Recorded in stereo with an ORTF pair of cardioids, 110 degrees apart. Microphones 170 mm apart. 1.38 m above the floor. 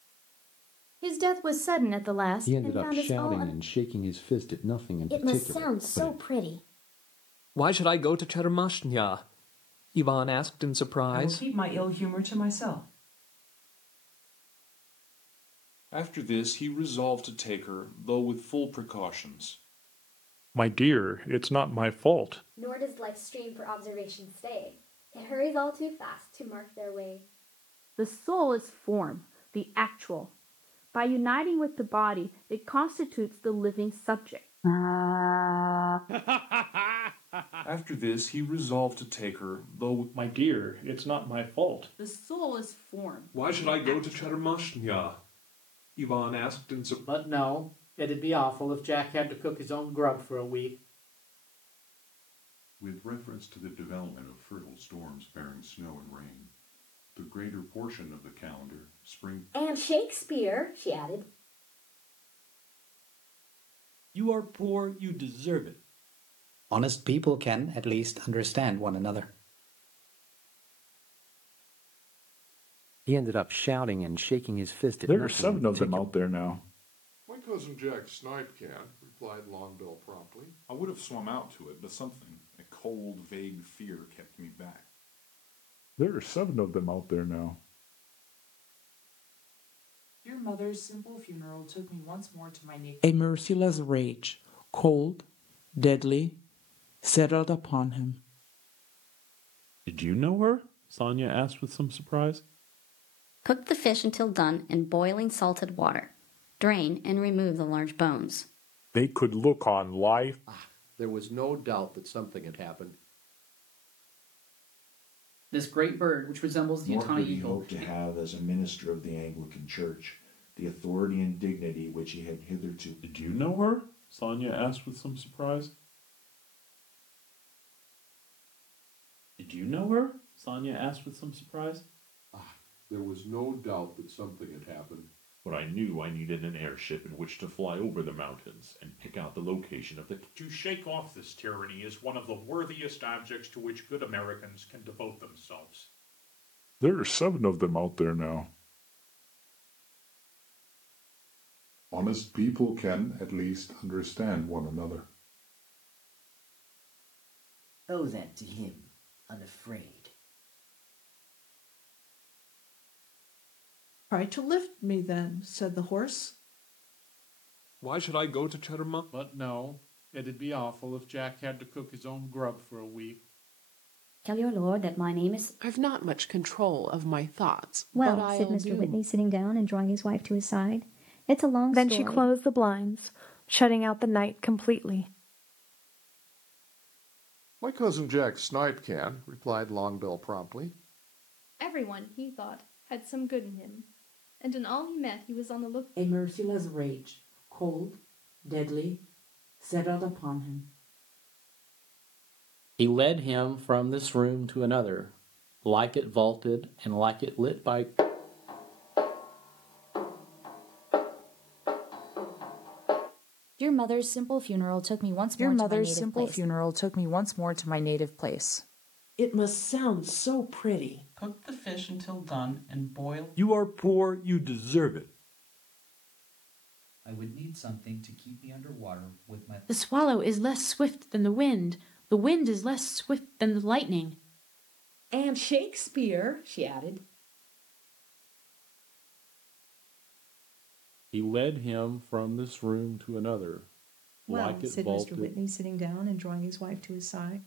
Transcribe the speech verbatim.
His death was sudden at the last. He ended and up shouting and shaking his fist at nothing in it particular. It must sound so pretty. Why should I go to Chermashnya? Ivan asked in surprise. I will keep my ill humor to myself. After this, he resolved to take her, though with full precautions. My dear, it's not my fault. Nor does life's stream for observation stay. It hurries all too fast to mark their way. The soul is form, the actual. By uniting with the body, it constitutes the living subject. After this, he resolved to take her, though... My dear, it's not my fault. The soul is form. Why should I go to Chermashnya? Ivan asked in surprise. But no, it'd be awful if Jack had to cook his own grub for a week. With reference to the development of fertile storms bearing snow and rain, the greater portion of the calendar, spring... And Shakespeare, she added. You are poor, you deserve it. Honest people can, at least, understand one another. He ended up shouting and shaking his fist at nothing. There are seven of them out there now. My cousin Jack Snipe can, replied Longbill promptly. I would have swum out to it, but something, a cold, vague fear kept me back. There are seven of them out there now. Your mother's simple funeral took me once more to my native... A merciless rage, cold, deadly, settled upon him. Did you know her? Sonia asked with some surprise. Cook the fish until done in boiling salted water. Drain and remove the large bones. They could look on life. Ah, there was no doubt that something had happened. This great bird, which resembles the Etana eagle, he hoped to have as a minister of the Anglican Church, the authority and dignity which he had hitherto... Did you know her? Sonia asked with some surprise. Did you know her? Sonia asked with some surprise. Ah, there was no doubt that something had happened. But I knew I needed an airship in which to fly over the mountains and pick out the location of the... To shake off this tyranny is one of the worthiest objects to which good Americans can devote themselves. There are seven of them out there now. Honest people can, at least, understand one another. Owe that to him, unafraid. Try to lift me, then, said the horse. Why should I go to Cherma? But no, it'd be awful if Jack had to cook his own grub for a week. Tell your lord that my name is... I've not much control of my thoughts. Well, but said Mister Do. Whitney, sitting down and drawing his wife to his side. It's a long then story. Then she closed the blinds, shutting out the night completely. My cousin Jack Snipe can, replied Longbill promptly. Everyone, he thought, had some good in him. And in all he met, he was on the look... A merciless rage, cold, deadly, settled upon him. He led him from this room to another, like it vaulted and like it lit by... Your mother's simple funeral took me once more Your to mother's my native simple place. funeral took me once more to my native place. It must sound so pretty. Cook the fish until done and boil. You are poor, you deserve it. I would need something to keep me underwater with my... The swallow is less swift than the wind. The wind is less swift than the lightning. And Shakespeare, she added. He led him from this room to another. Well, like it said vaulted. Mister Whitney, sitting down and drawing his wife to his side.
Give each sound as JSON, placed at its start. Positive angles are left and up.
{"t": 1.0, "sound": "a woman speaking", "azimuth_deg": -30, "distance_m": 1.8}
{"t": 2.5, "sound": "a man speaking", "azimuth_deg": 35, "distance_m": 0.9}
{"t": 5.1, "sound": "a woman speaking", "azimuth_deg": 25, "distance_m": 2.0}
{"t": 7.6, "sound": "a man speaking", "azimuth_deg": 25, "distance_m": 0.7}
{"t": 11.1, "sound": "a woman speaking", "azimuth_deg": 15, "distance_m": 5.0}
{"t": 15.9, "sound": "a man speaking", "azimuth_deg": 40, "distance_m": 1.9}
{"t": 20.6, "sound": "a man speaking", "azimuth_deg": 0, "distance_m": 0.7}
{"t": 22.6, "sound": "a woman speaking", "azimuth_deg": 15, "distance_m": 4.0}
{"t": 28.0, "sound": "a woman speaking", "azimuth_deg": -10, "distance_m": 0.8}
{"t": 34.6, "sound": "frying", "azimuth_deg": 25, "distance_m": 0.8}
{"t": 36.1, "sound": "laughter", "azimuth_deg": -60, "distance_m": 0.7}
{"t": 37.6, "sound": "a man speaking", "azimuth_deg": 15, "distance_m": 2.0}
{"t": 40.1, "sound": "a man speaking", "azimuth_deg": -40, "distance_m": 3.0}
{"t": 42.0, "sound": "a woman speaking", "azimuth_deg": 60, "distance_m": 2.5}
{"t": 43.3, "sound": "a man speaking", "azimuth_deg": 65, "distance_m": 3.0}
{"t": 47.1, "sound": "a man speaking", "azimuth_deg": 15, "distance_m": 3.5}
{"t": 52.8, "sound": "a man speaking", "azimuth_deg": 65, "distance_m": 2.5}
{"t": 59.5, "sound": "a woman speaking", "azimuth_deg": 10, "distance_m": 5.0}
{"t": 64.2, "sound": "a man speaking", "azimuth_deg": -45, "distance_m": 1.7}
{"t": 66.7, "sound": "a man speaking", "azimuth_deg": -35, "distance_m": 1.2}
{"t": 73.1, "sound": "a man speaking", "azimuth_deg": -10, "distance_m": 0.5}
{"t": 75.1, "sound": "a man speaking", "azimuth_deg": 10, "distance_m": 1.3}
{"t": 77.3, "sound": "a man speaking", "azimuth_deg": -55, "distance_m": 3.0}
{"t": 80.7, "sound": "a man speaking", "azimuth_deg": 50, "distance_m": 2.0}
{"t": 86.0, "sound": "a man speaking", "azimuth_deg": 65, "distance_m": 0.7}
{"t": 90.2, "sound": "a woman speaking", "azimuth_deg": 65, "distance_m": 4.5}
{"t": 93.0, "sound": "a woman speaking", "azimuth_deg": 35, "distance_m": 0.6}
{"t": 99.9, "sound": "a man speaking", "azimuth_deg": -45, "distance_m": 0.6}
{"t": 103.5, "sound": "a woman speaking", "azimuth_deg": 60, "distance_m": 0.9}
{"t": 109.0, "sound": "a man speaking", "azimuth_deg": 15, "distance_m": 0.6}
{"t": 110.5, "sound": "a man speaking", "azimuth_deg": -60, "distance_m": 1.1}
{"t": 115.5, "sound": "a man speaking", "azimuth_deg": -60, "distance_m": 3.5}
{"t": 116.8, "sound": "a man speaking", "azimuth_deg": 60, "distance_m": 2.5}
{"t": 123.0, "sound": "a man speaking", "azimuth_deg": 35, "distance_m": 2.5}
{"t": 129.4, "sound": "a man speaking", "azimuth_deg": -50, "distance_m": 3.5}
{"t": 132.3, "sound": "a man speaking", "azimuth_deg": -65, "distance_m": 3.5}
{"t": 135.4, "sound": "a man speaking", "azimuth_deg": -40, "distance_m": 1.4}
{"t": 140.4, "sound": "a man speaking", "azimuth_deg": 65, "distance_m": 4.0}
{"t": 146.8, "sound": "a man speaking", "azimuth_deg": 5, "distance_m": 0.8}
{"t": 151.9, "sound": "a man speaking", "azimuth_deg": -20, "distance_m": 2.0}
{"t": 157.9, "sound": "a man speaking", "azimuth_deg": -20, "distance_m": 2.5}
{"t": 164.1, "sound": "a woman speaking", "azimuth_deg": 60, "distance_m": 1.7}
{"t": 167.8, "sound": "a man speaking", "azimuth_deg": 30, "distance_m": 1.1}
{"t": 169.1, "sound": "a man speaking", "azimuth_deg": 0, "distance_m": 2.0}
{"t": 174.2, "sound": "a woman speaking", "azimuth_deg": -10, "distance_m": 1.6}
{"t": 175.6, "sound": "a woman speaking", "azimuth_deg": -60, "distance_m": 0.7}
{"t": 177.9, "sound": "a woman speaking", "azimuth_deg": -5, "distance_m": 0.6}
{"t": 181.7, "sound": "a woman speaking", "azimuth_deg": 10, "distance_m": 0.5}
{"t": 187.6, "sound": "a man speaking", "azimuth_deg": -20, "distance_m": 1.1}
{"t": 191.6, "sound": "a woman speaking", "azimuth_deg": 50, "distance_m": 2.0}
{"t": 196.0, "sound": "a woman speaking", "azimuth_deg": -20, "distance_m": 3.5}
{"t": 202.8, "sound": "a man speaking", "azimuth_deg": -30, "distance_m": 1.2}
{"t": 208.0, "sound": "a snare drum", "azimuth_deg": 25, "distance_m": 1.5}
{"t": 213.6, "sound": "a woman speaking", "azimuth_deg": -30, "distance_m": 0.8}
{"t": 215.4, "sound": "a woman speaking", "azimuth_deg": 20, "distance_m": 0.5}
{"t": 219.2, "sound": "a woman speaking", "azimuth_deg": 40, "distance_m": 1.9}
{"t": 221.2, "sound": "a woman speaking", "azimuth_deg": 5, "distance_m": 5.5}
{"t": 223.4, "sound": "a man speaking", "azimuth_deg": 15, "distance_m": 1.2}
{"t": 227.1, "sound": "a man speaking", "azimuth_deg": -65, "distance_m": 4.0}
{"t": 229.7, "sound": "a woman speaking", "azimuth_deg": 0, "distance_m": 1.2}
{"t": 235.1, "sound": "a woman speaking", "azimuth_deg": -50, "distance_m": 1.8}
{"t": 241.1, "sound": "a man speaking", "azimuth_deg": -35, "distance_m": 0.7}
{"t": 244.3, "sound": "a woman speaking", "azimuth_deg": -55, "distance_m": 1.8}